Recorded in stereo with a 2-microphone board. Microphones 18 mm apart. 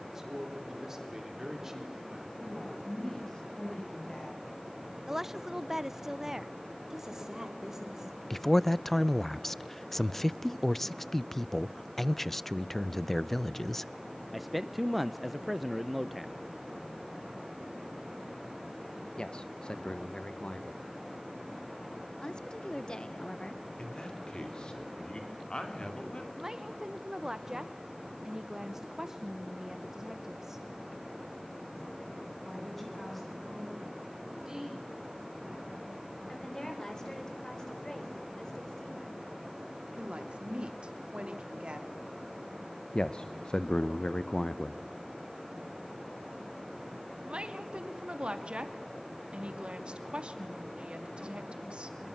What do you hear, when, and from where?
0.1 s a man speaking: 30° right (ahead or behind), 4 m
2.4 s a woman speaking: 25° left (ahead or behind), 8 m
5.1 s a woman speaking: 15° right (ahead or behind), 0.6 m
6.9 s a woman speaking: 30° right (ahead or behind), 3.5 m
8.3 s a man speaking: 20° left (ahead or behind), 0.6 m
14.3 s a man speaking: 5° right (ahead or behind), 0.6 m
19.2 s a man speaking: 55° left (ahead or behind), 1.4 m
22.2 s a woman speaking: 60° left (ahead or behind), 1.0 m
23.8 s a man speaking: 50° left (ahead or behind), 3.5 m
26.4 s a woman speaking: 30° right (ahead or behind), 0.9 m
32.4 s a woman speaking: 5° left (ahead or behind), 10 m
34.5 s a woman speaking: 30° right (ahead or behind), 6.5 m
36.3 s a woman speaking: 40° left (ahead or behind), 5.5 m
40.0 s a woman speaking: 80° right, 3 m
42.9 s a man speaking: 55° left (ahead or behind), 0.7 m
47.2 s a woman speaking: 75° right (ahead or behind), 2.5 m